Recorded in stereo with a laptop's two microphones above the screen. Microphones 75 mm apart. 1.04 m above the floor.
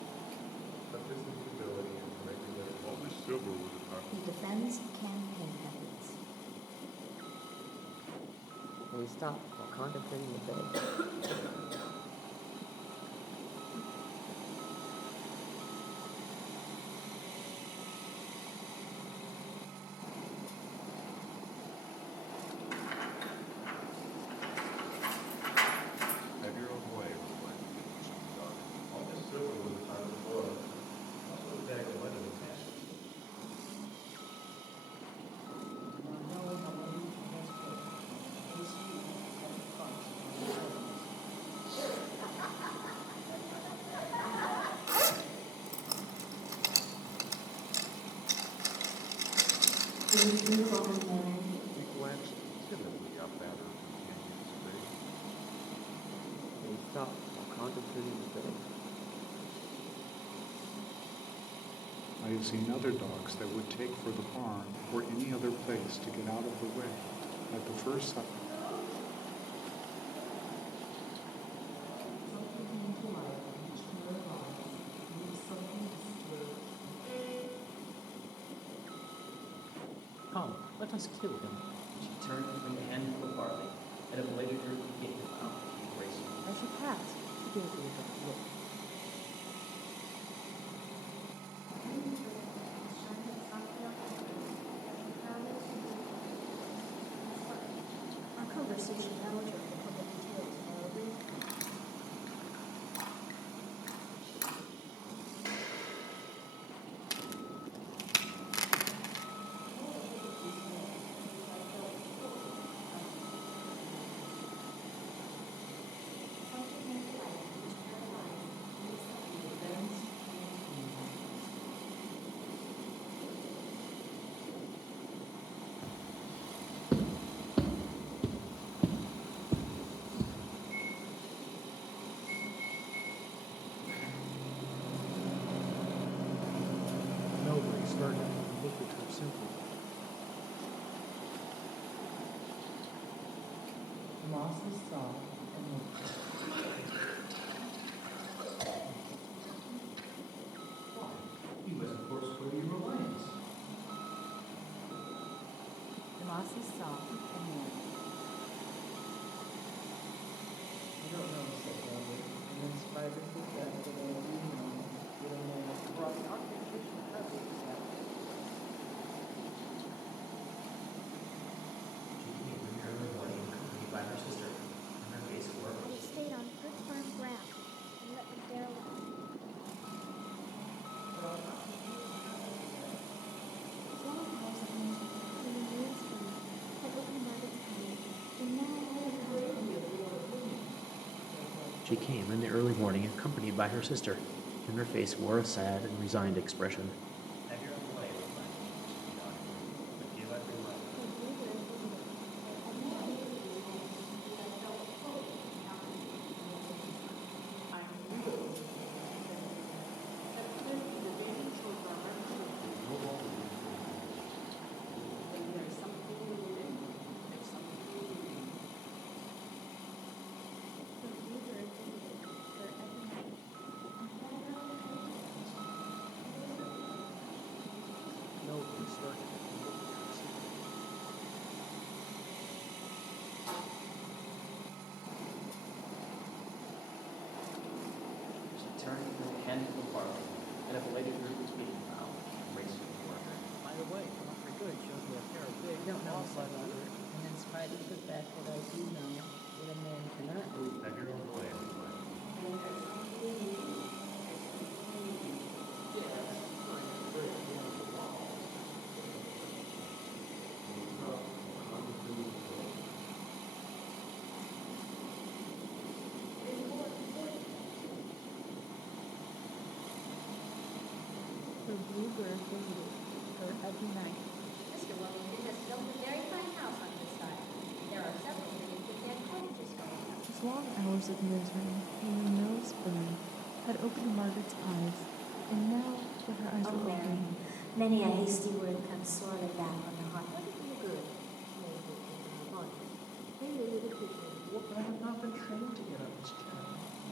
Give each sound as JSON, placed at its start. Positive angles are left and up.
{"t": 0.9, "sound": "a man speaking", "side_deg": -30, "distance_m": 3.0}
{"t": 2.8, "sound": "a man speaking", "side_deg": -10, "distance_m": 0.8}
{"t": 4.1, "sound": "a woman speaking", "side_deg": -50, "distance_m": 1.6}
{"t": 8.9, "sound": "a man speaking", "side_deg": 45, "distance_m": 0.6}
{"t": 10.7, "sound": "a cough", "side_deg": 70, "distance_m": 2.0}
{"t": 22.7, "sound": "keys jangling", "side_deg": 45, "distance_m": 2.5}
{"t": 26.4, "sound": "a man speaking", "side_deg": 45, "distance_m": 1.1}
{"t": 28.9, "sound": "a man speaking", "side_deg": 70, "distance_m": 4.0}
{"t": 35.8, "sound": "a man speaking", "side_deg": -75, "distance_m": 2.5}
{"t": 40.3, "sound": "a zipper", "side_deg": 50, "distance_m": 3.5}
{"t": 42.2, "sound": "laughter", "side_deg": 55, "distance_m": 1.0}
{"t": 44.9, "sound": "a zipper", "side_deg": -45, "distance_m": 1.4}
{"t": 50.1, "sound": "a woman speaking", "side_deg": 0, "distance_m": 3.0}
{"t": 51.8, "sound": "a man speaking", "side_deg": 60, "distance_m": 0.9}
{"t": 56.6, "sound": "a man speaking", "side_deg": 20, "distance_m": 0.7}
{"t": 62.2, "sound": "a man speaking", "side_deg": 15, "distance_m": 1.1}
{"t": 68.3, "sound": "a child speaking", "side_deg": 15, "distance_m": 4.5}
{"t": 72.2, "sound": "a woman speaking", "side_deg": 70, "distance_m": 7.0}
{"t": 77.0, "sound": "a violin", "side_deg": 15, "distance_m": 0.8}
{"t": 80.3, "sound": "a man speaking", "side_deg": 55, "distance_m": 0.8}
{"t": 81.9, "sound": "a man speaking", "side_deg": 65, "distance_m": 3.0}
{"t": 86.5, "sound": "a woman speaking", "side_deg": -40, "distance_m": 0.9}
{"t": 91.7, "sound": "a woman speaking", "side_deg": 20, "distance_m": 7.5}
{"t": 98.4, "sound": "a woman speaking", "side_deg": -40, "distance_m": 1.5}
{"t": 101.2, "sound": "crushing", "side_deg": 55, "distance_m": 4.0}
{"t": 105.5, "sound": "an explosion", "side_deg": 55, "distance_m": 1.9}
{"t": 107.1, "sound": "a crack", "side_deg": 50, "distance_m": 0.9}
{"t": 109.7, "sound": "a woman speaking", "side_deg": 80, "distance_m": 9.0}
{"t": 116.5, "sound": "a woman speaking", "side_deg": -5, "distance_m": 6.5}
{"t": 119.2, "sound": "a woman speaking", "side_deg": 0, "distance_m": 8.0}
{"t": 125.8, "sound": "footsteps", "side_deg": 25, "distance_m": 2.5}
{"t": 130.6, "sound": "a microwave", "side_deg": -10, "distance_m": 7.5}
{"t": 137.4, "sound": "a man speaking", "side_deg": 30, "distance_m": 0.8}
{"t": 144.2, "sound": "a woman speaking", "side_deg": -60, "distance_m": 1.6}
{"t": 145.9, "sound": "a cough", "side_deg": -80, "distance_m": 5.0}
{"t": 150.9, "sound": "a man speaking", "side_deg": 70, "distance_m": 7.5}
{"t": 156.2, "sound": "a woman speaking", "side_deg": 30, "distance_m": 1.2}
{"t": 161.0, "sound": "a woman speaking", "side_deg": -50, "distance_m": 1.4}
{"t": 165.9, "sound": "a man speaking", "side_deg": 25, "distance_m": 1.4}
{"t": 172.2, "sound": "a man speaking", "side_deg": -15, "distance_m": 5.5}
{"t": 175.8, "sound": "a woman speaking", "side_deg": -40, "distance_m": 0.8}
{"t": 181.1, "sound": "a man speaking", "side_deg": -5, "distance_m": 9.0}
{"t": 183.9, "sound": "a woman speaking", "side_deg": -60, "distance_m": 1.6}
{"t": 188.8, "sound": "a woman speaking", "side_deg": 15, "distance_m": 8.0}
{"t": 191.8, "sound": "a man speaking", "side_deg": -5, "distance_m": 0.5}
{"t": 197.5, "sound": "a man speaking", "side_deg": 20, "distance_m": 2.5}
{"t": 201.0, "sound": "a woman speaking", "side_deg": -50, "distance_m": 0.7}
{"t": 202.7, "sound": "a woman speaking", "side_deg": 15, "distance_m": 8.5}
{"t": 207.7, "sound": "a woman speaking", "side_deg": -75, "distance_m": 2.5}
{"t": 212.6, "sound": "a man speaking", "side_deg": -30, "distance_m": 3.0}
{"t": 215.2, "sound": "a woman speaking", "side_deg": 45, "distance_m": 3.0}
{"t": 221.0, "sound": "a woman speaking", "side_deg": -15, "distance_m": 1.3}
{"t": 224.2, "sound": "a woman speaking", "side_deg": 60, "distance_m": 7.5}
{"t": 228.4, "sound": "a man speaking", "side_deg": 55, "distance_m": 1.2}
{"t": 233.5, "sound": "a thud", "side_deg": 10, "distance_m": 8.0}
{"t": 238.5, "sound": "a man speaking", "side_deg": 70, "distance_m": 2.5}
{"t": 243.6, "sound": "a man speaking", "side_deg": -25, "distance_m": 0.5}
{"t": 245.8, "sound": "a woman speaking", "side_deg": 35, "distance_m": 1.0}
{"t": 250.8, "sound": "a man speaking", "side_deg": -10, "distance_m": 3.5}
{"t": 252.3, "sound": "a woman speaking", "side_deg": -10, "distance_m": 6.5}
{"t": 255.9, "sound": "a woman speaking", "side_deg": -80, "distance_m": 2.5}
{"t": 260.6, "sound": "a man speaking", "side_deg": 20, "distance_m": 8.0}
{"t": 266.4, "sound": "a woman speaking", "side_deg": 40, "distance_m": 3.0}
{"t": 271.7, "sound": "a woman speaking", "side_deg": 55, "distance_m": 0.7}
{"t": 274.7, "sound": "a woman speaking", "side_deg": -35, "distance_m": 3.0}
{"t": 280.3, "sound": "a woman speaking", "side_deg": -45, "distance_m": 0.6}
{"t": 286.6, "sound": "a woman speaking", "side_deg": -30, "distance_m": 2.0}
{"t": 290.3, "sound": "a woman speaking", "side_deg": -65, "distance_m": 1.6}
{"t": 294.7, "sound": "a woman speaking", "side_deg": 50, "distance_m": 1.7}